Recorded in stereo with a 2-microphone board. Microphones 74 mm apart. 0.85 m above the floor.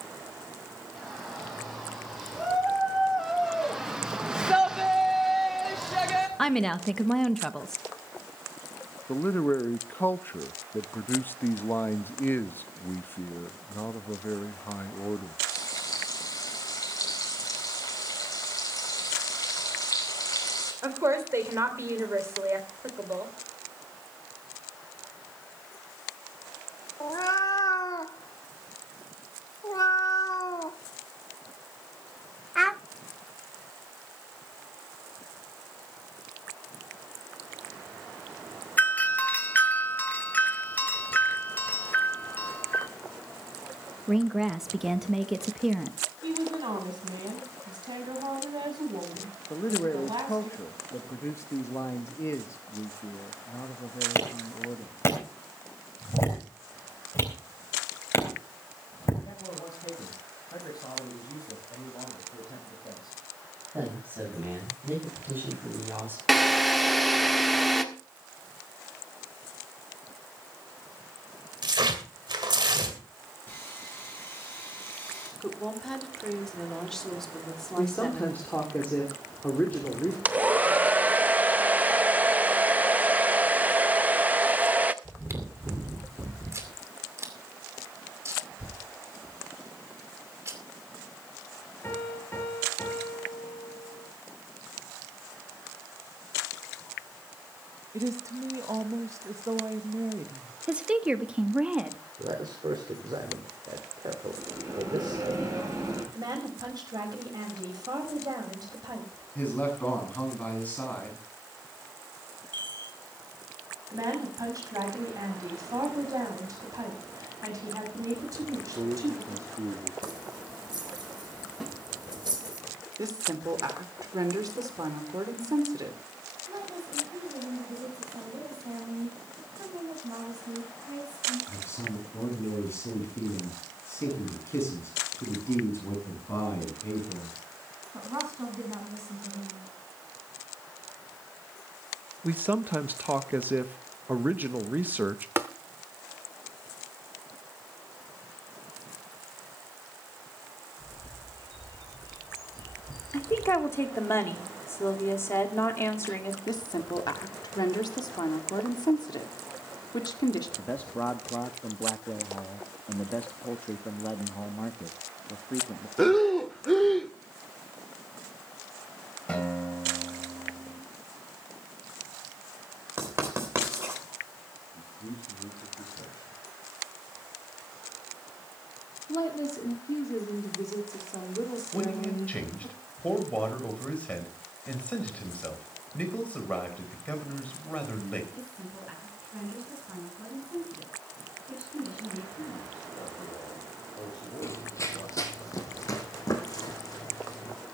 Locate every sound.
0.9 s a shout: 5° right (ahead or behind), 5 m; by 6.3 s centre (ahead or behind), 2.5 m
6.4 s a woman speaking: 10° left (ahead or behind), 0.8 m
9.1 s a man speaking: 25° left (ahead or behind), 0.6 m
15.4 s frying: 60° left (ahead or behind), 4 m
20.8 s a woman speaking: 40° right (ahead or behind), 3 m
27.0 s a cat meowing: 50° left (ahead or behind), 0.7 m
32.5 s a child speaking: centre (ahead or behind), 0.5 m
38.8 s a doorbell: 25° left (ahead or behind), 1.0 m
44.1 s a woman speaking: 5° right (ahead or behind), 1.0 m
46.2 s a woman speaking: 85° right, 5.5 m
49.5 s a man speaking: 40° left (ahead or behind), 1.0 m
54.1 s a clap: 40° left (ahead or behind), 3.5 m
59.2 s a man speaking: 60° left (ahead or behind), 5 m
63.7 s a man speaking: 30° right (ahead or behind), 7 m
66.3 s a drill: centre (ahead or behind), 1.5 m
71.6 s tearing paper: 85° right, 2 m
73.5 s sawing: 20° left (ahead or behind), 8 m
75.4 s a woman speaking: 5° left (ahead or behind), 2.5 m
77.8 s a man speaking: 20° left (ahead or behind), 3 m
80.2 s a hair dryer: 20° right (ahead or behind), 0.6 m
85.0 s chewing: 40° right (ahead or behind), 2.5 m
91.8 s a piano: 30° left (ahead or behind), 6 m
97.9 s a woman speaking: 45° right (ahead or behind), 1.3 m
100.7 s a woman speaking: 15° right (ahead or behind), 1.4 m
102.2 s a man speaking: 80° right, 2 m
104.4 s a bell: 45° right (ahead or behind), 6 m
106.1 s a woman speaking: 65° right (ahead or behind), 5.5 m
109.3 s a man speaking: 20° left (ahead or behind), 7 m
112.5 s a chime: 85° right, 2 m
113.9 s a woman speaking: 50° right (ahead or behind), 6.5 m
118.4 s a man speaking: 45° right (ahead or behind), 1.4 m
120.0 s keys jangling: 85° right, 1.9 m
121.6 s a snare drum: 5° right (ahead or behind), 4.5 m
123.0 s a woman speaking: 55° right (ahead or behind), 3 m
126.5 s a woman speaking: 55° right (ahead or behind), 7.5 m
131.5 s a man speaking: 35° left (ahead or behind), 6.5 m
137.9 s a woman speaking: 40° right (ahead or behind), 6 m
142.2 s a man speaking: 25° right (ahead or behind), 0.9 m
145.4 s tapping: 35° right (ahead or behind), 0.8 m
150.8 s a bird: 60° right (ahead or behind), 8 m
153.1 s a woman speaking: 35° left (ahead or behind), 2.5 m
156.5 s a woman speaking: 65° left (ahead or behind), 1.6 m
160.6 s a man speaking: 25° left (ahead or behind), 0.9 m
166.0 s breathing: 5° left (ahead or behind), 0.6 m
169.3 s a guitar: 15° left (ahead or behind), 2.5 m
173.0 s writing: 35° right (ahead or behind), 3.5 m
174.7 s a man speaking: 70° left (ahead or behind), 5 m
179.1 s a woman speaking: 50° left (ahead or behind), 2.5 m
181.7 s a man speaking: 20° left (ahead or behind), 4 m
188.3 s a woman speaking: 20° right (ahead or behind), 9 m
192.3 s a man speaking: 70° left (ahead or behind), 5 m
194.4 s running footsteps: 40° left (ahead or behind), 1.6 m; by 197.6 s 60° left (ahead or behind), 4 m